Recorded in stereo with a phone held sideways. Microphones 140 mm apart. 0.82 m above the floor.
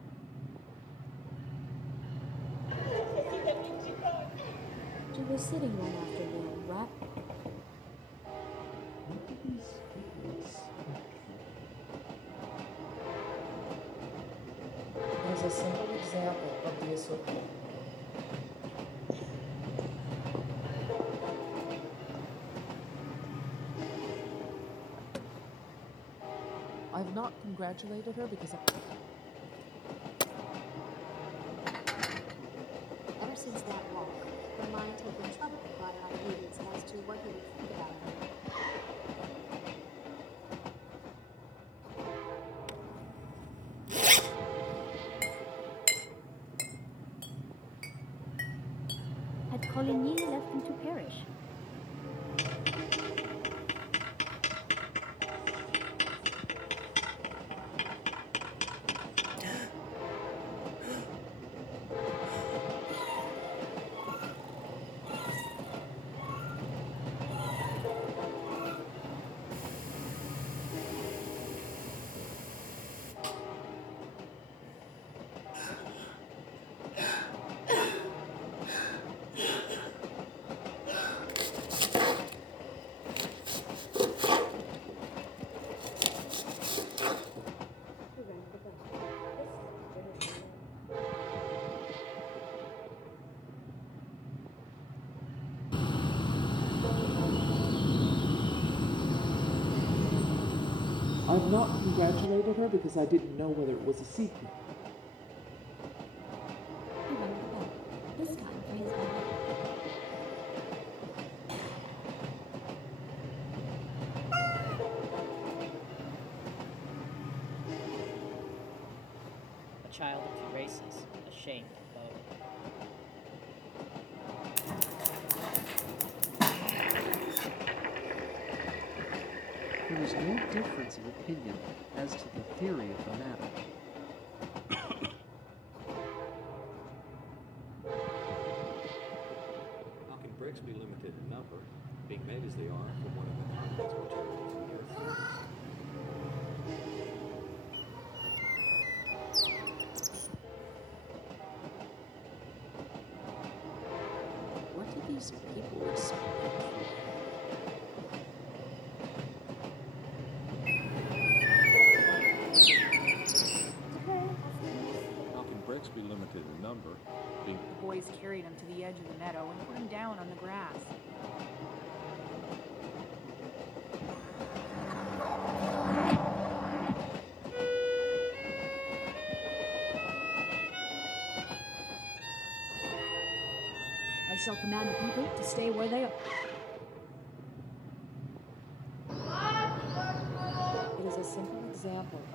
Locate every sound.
2.7 s laughter: 55° left (ahead or behind), 3 m; by 5.0 s 70° left (ahead or behind), 5.5 m
5.1 s a woman speaking: 35° right (ahead or behind), 1.8 m
7.0 s knocking: 50° right (ahead or behind), 5 m
9.1 s a man speaking: 65° left (ahead or behind), 8.5 m
15.2 s a woman speaking: 25° right (ahead or behind), 4 m
17.3 s an explosion: 55° left (ahead or behind), 2.5 m
18.7 s footsteps: 50° right (ahead or behind), 1.1 m; by 25.0 s 20° right (ahead or behind), 5 m
25.1 s a thud: centre (ahead or behind), 0.9 m
26.9 s a woman speaking: 30° right (ahead or behind), 0.6 m
28.7 s hammering: 30° left (ahead or behind), 0.6 m
31.7 s dishes clattering: 5° left (ahead or behind), 0.8 m
33.2 s a woman speaking: 35° right (ahead or behind), 7.5 m
38.4 s a zipper: 25° left (ahead or behind), 9 m
42.7 s a zipper: 65° right (ahead or behind), 1.2 m
45.2 s a clink: 85° right, 3 m
49.5 s a woman speaking: 10° left (ahead or behind), 1.3 m
52.4 s ticking: 60° left (ahead or behind), 6 m
59.4 s a gasp: 80° right, 1.4 m
62.9 s a squeak: 45° right (ahead or behind), 9 m
69.5 s ticking: 85° right, 2 m
73.2 s a snare drum: 70° right (ahead or behind), 2.5 m
75.5 s crying: 75° left (ahead or behind), 9 m
81.3 s chopping: 35° right (ahead or behind), 1.6 m
88.2 s a woman speaking: 70° left (ahead or behind), 3 m
90.1 s dripping: 50° left (ahead or behind), 6 m
95.7 s a bird: 35° left (ahead or behind), 1.5 m
101.3 s a woman speaking: 55° right (ahead or behind), 1.8 m
107.1 s a woman speaking: 40° right (ahead or behind), 9 m
111.5 s a gunshot: 45° right (ahead or behind), 5.5 m
114.3 s a cat meowing: 20° right (ahead or behind), 1.3 m
119.8 s a man speaking: 60° right (ahead or behind), 1.0 m
124.6 s scissors: centre (ahead or behind), 1.6 m
126.5 s a toilet flushing: 85° right, 4 m
129.9 s a man speaking: 5° right (ahead or behind), 1.3 m
134.7 s a cough: 15° right (ahead or behind), 1.8 m
140.1 s a man speaking: 60° right (ahead or behind), 2 m
144.9 s a cat meowing: 30° right (ahead or behind), 1.2 m
147.7 s a bird: 25° right (ahead or behind), 0.7 m
154.7 s a man speaking: 25° right (ahead or behind), 2.5 m
160.7 s a bird: 75° right (ahead or behind), 7.5 m
163.9 s a woman speaking: 60° left (ahead or behind), 2.5 m
165.3 s a man speaking: 40° left (ahead or behind), 1.3 m
167.7 s a woman speaking: 10° right (ahead or behind), 1.3 m
174.0 s a whoosh: 10° left (ahead or behind), 0.7 m
177.5 s a violin: 10° right (ahead or behind), 2.5 m
184.3 s a woman speaking: 20° right (ahead or behind), 1.3 m
186.2 s a zipper: centre (ahead or behind), 1.3 m
189.1 s a shout: 5° right (ahead or behind), 2.5 m
191.0 s a woman speaking: 45° left (ahead or behind), 1.5 m